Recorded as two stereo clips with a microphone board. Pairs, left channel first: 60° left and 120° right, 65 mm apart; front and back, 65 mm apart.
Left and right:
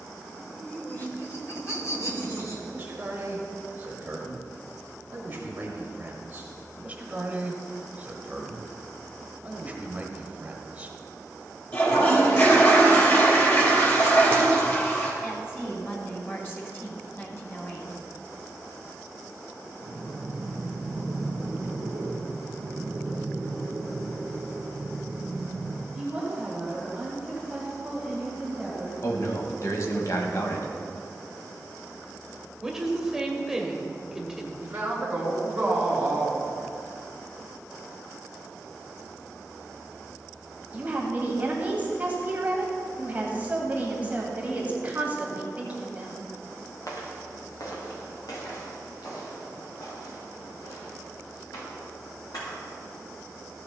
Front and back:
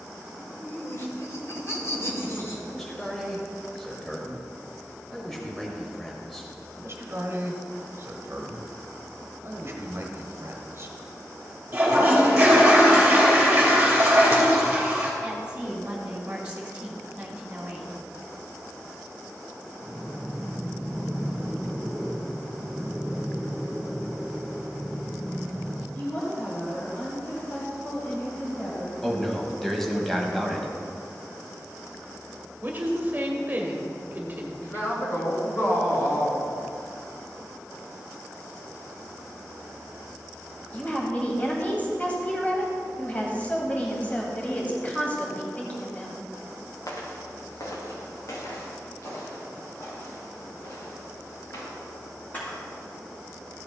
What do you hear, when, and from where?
0.4 s laughter: 20° right, 1.6 m; by 2.6 s 40° left, 3.5 m
2.7 s a man speaking: 85° right, 1.2 m
6.8 s a man speaking: 175° right, 1.4 m
11.7 s a toilet flushing: 110° left, 3.5 m
15.2 s a woman speaking: 110° left, 2 m
19.8 s breathing: 95° right, 1.3 m
25.9 s a woman speaking: 45° right, 2.5 m
29.0 s a man speaking: 85° left, 1.5 m
32.6 s a woman speaking: 165° left, 1.3 m
34.6 s a man speaking: 50° right, 2.5 m
40.7 s a woman speaking: 60° right, 1.9 m
46.9 s footsteps: 30° left, 3 m; by 51.7 s 45° left, 9.5 m
52.3 s a camera shutter: 60° left, 4 m